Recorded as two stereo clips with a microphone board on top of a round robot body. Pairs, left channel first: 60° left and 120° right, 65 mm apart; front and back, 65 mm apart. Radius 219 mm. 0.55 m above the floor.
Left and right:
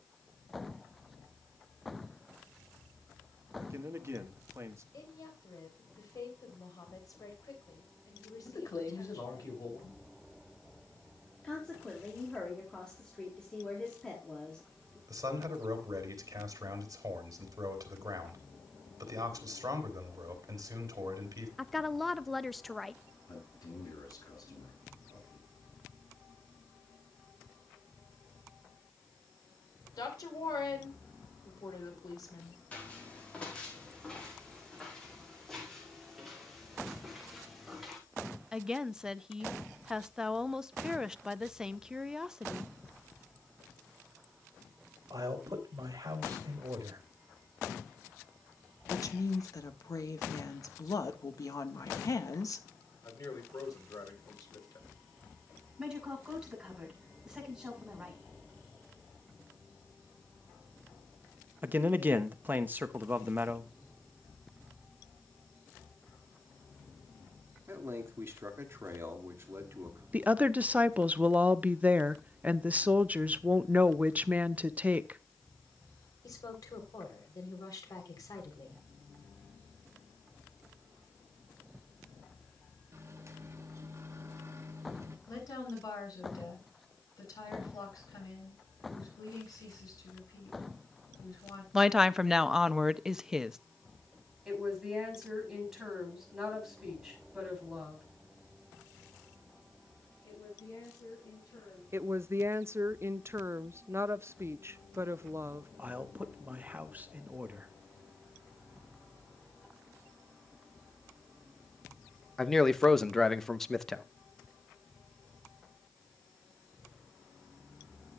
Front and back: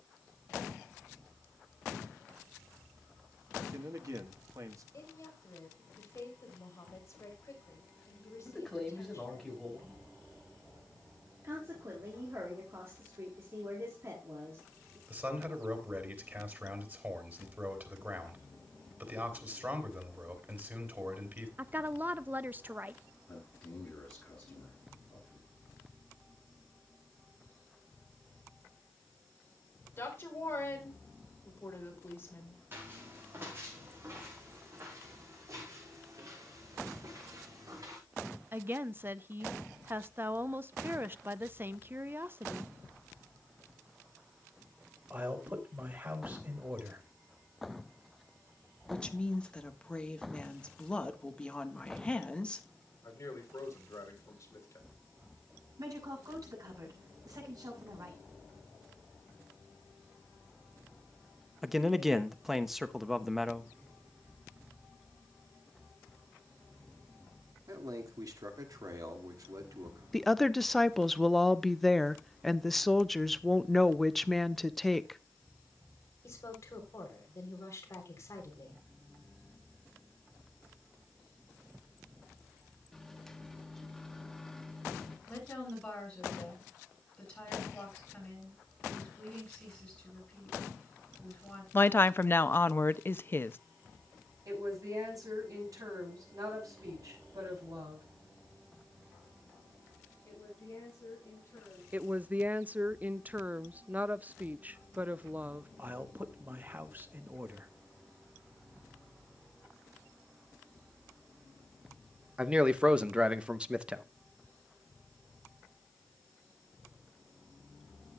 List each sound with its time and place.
3.6 s a man speaking: 160° right, 1.6 m
4.9 s a woman speaking: 40° left, 4 m
8.4 s a man speaking: 90° left, 5 m
11.4 s a woman speaking: 135° left, 2.5 m
15.1 s a man speaking: 125° right, 2.5 m
21.6 s a woman speaking: 150° left, 0.6 m
23.3 s a man speaking: 75° left, 9 m
30.0 s a woman speaking: 55° left, 4 m
32.7 s footsteps: 130° left, 6 m; by 38.0 s 155° left, 8.5 m
38.5 s a woman speaking: 165° left, 0.8 m
45.1 s a man speaking: 130° right, 2.5 m
48.9 s a woman speaking: 75° left, 1.5 m
53.0 s a man speaking: 40° left, 4 m
55.8 s a woman speaking: 160° left, 6.5 m
61.6 s a man speaking: 95° right, 1.1 m
67.7 s a man speaking: 165° right, 2.5 m
70.1 s a woman speaking: 85° right, 0.8 m
76.2 s a woman speaking: 45° left, 3.5 m
82.9 s a microwave: 85° right, 1.3 m
85.3 s a woman speaking: 75° left, 9 m
91.7 s a woman speaking: 40° right, 0.7 m
94.5 s a woman speaking: 160° left, 6.5 m
100.2 s a woman speaking: 55° left, 6.5 m
101.9 s a woman speaking: 130° right, 0.7 m
105.8 s a man speaking: 160° right, 1.2 m
112.4 s a man speaking: 135° left, 0.9 m